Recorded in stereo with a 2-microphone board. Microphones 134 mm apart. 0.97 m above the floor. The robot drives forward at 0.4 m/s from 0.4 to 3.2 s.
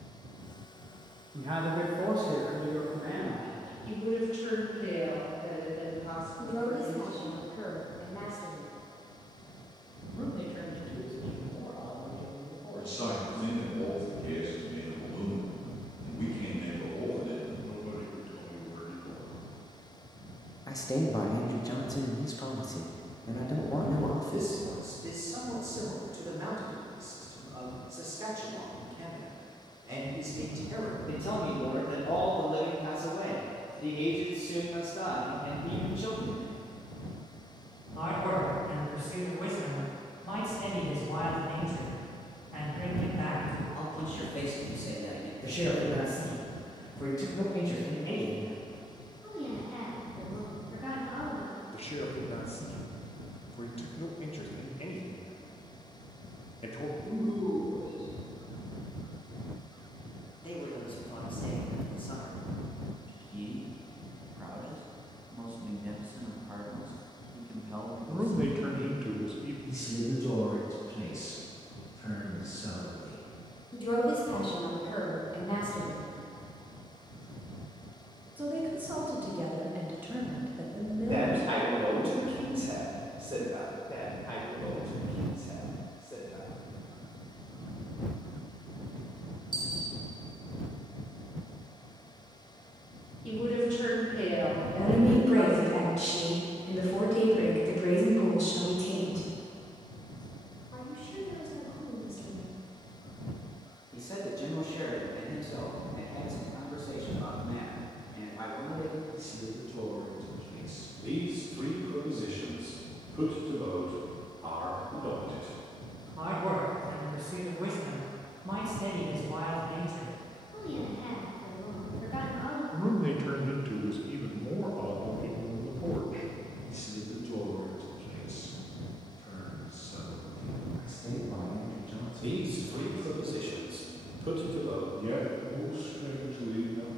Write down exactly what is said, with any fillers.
You had a bit force here under your command. He would have turned pale had it been possible. The road is passion on the curve and mastery. They turned into his more odd. It's like cleaning the wall for gas is made of aluminum, and we can't make a hole in it. Nobody would tell me where to go. I stand by Andrew Johnson and his policy, and I don't want no office. This is somewhat similar to the mountain system of Saskatchewan, Canada, and is a terror. They tell me, Lord, that all the living pass away. The aged soon must die, and even children. I heard and pursue wisdom might steady his wild nature and bring him back. I'll punch your face if you say that again. The sheriff did not see, for he took no interest in anything. Only in a hat, forgotten all of it. The sheriff did not see, for he took no interest in anything. And told ooh. They were those who thought of saving him in the summer. He, proudest, most magnificent of cardinals, he compelled the room they turned into was evil. He slid the door into place, turned sullenly. He drove his passion on the curb and mastered it. So they consulted together and determined that the mill. Then I will go to the king's head, said that. Then I will go to the king's head, said that. He would have turned pale. Let him be brave, added she, and before daybreak the brazen bull shall be tamed. Are you sure there was no clue, Mister Lee? He said that General Sheridan and himself had had some conversation about the man, and if I wanted to see the door into place. These three propositions, put to vote, are adopted. Hard work and the pursuit of wisdom might steady his wild nature. Only in a hat. The room they turned into was even more odd looking than the porch. He slid the door into place, turned suddenly. I stayed by Andrew Johnson. These three propositions, put to vote, yet most strangely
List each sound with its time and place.
1.3 s a man speaking: 45° right (ahead or behind), 0.6 m; by 3.8 s 20° right (ahead or behind), 1.2 m
3.9 s a woman speaking: 60° left (ahead or behind), 1.5 m
6.4 s a woman speaking: 20° left (ahead or behind), 0.6 m
10.1 s a man speaking: 35° left (ahead or behind), 1.1 m
12.8 s a man speaking: 45° left (ahead or behind), 1.8 m
17.6 s a man speaking: 70° left (ahead or behind), 1.0 m
20.7 s a man speaking: 30° left (ahead or behind), 0.5 m
24.3 s a man speaking: 25° right (ahead or behind), 0.9 m
31.1 s a man speaking: 50° left (ahead or behind), 0.6 m
38.0 s a man speaking: 65° left (ahead or behind), 1.9 m
43.8 s a man speaking: 75° left (ahead or behind), 1.2 m
45.4 s a man speaking: 30° left (ahead or behind), 0.9 m
49.2 s a woman speaking: 5° right (ahead or behind), 1.2 m
51.7 s a man speaking: 55° left (ahead or behind), 0.6 m
57.0 s a woman speaking: 30° right (ahead or behind), 2.0 m
60.4 s a man speaking: 45° left (ahead or behind), 0.8 m
63.1 s a man speaking: 15° right (ahead or behind), 0.7 m
68.1 s a man speaking: 5° right (ahead or behind), 0.6 m
69.7 s a man speaking: 25° left (ahead or behind), 1.5 m
73.7 s a woman speaking: 40° left (ahead or behind), 0.9 m
78.4 s a woman speaking: 15° right (ahead or behind), 0.9 m
81.1 s a man speaking: 45° right (ahead or behind), 1.2 m
83.9 s a man speaking: 20° left (ahead or behind), 0.6 m
89.5 s a dropped coin: 40° left (ahead or behind), 1.1 m
93.2 s a woman speaking: 75° left (ahead or behind), 1.9 m
94.8 s a woman speaking: 65° left (ahead or behind), 1.6 m
100.7 s a woman speaking: 50° left (ahead or behind), 1.7 m
103.9 s a man speaking: 30° left (ahead or behind), 0.9 m
109.1 s a man speaking: 55° right (ahead or behind), 1.4 m
111.0 s a man speaking: 15° right (ahead or behind), 1.4 m
116.2 s a man speaking: 30° right (ahead or behind), 0.8 m
120.5 s a woman speaking: 50° left (ahead or behind), 0.8 m
122.7 s a man speaking: 5° left (ahead or behind), 0.8 m
126.7 s a man speaking: 65° left (ahead or behind), 0.9 m
130.8 s a man speaking: 40° left (ahead or behind), 1.6 m
132.2 s a man speaking: 45° right (ahead or behind), 0.8 m
134.9 s a man speaking: 70° right (ahead or behind), 1.7 m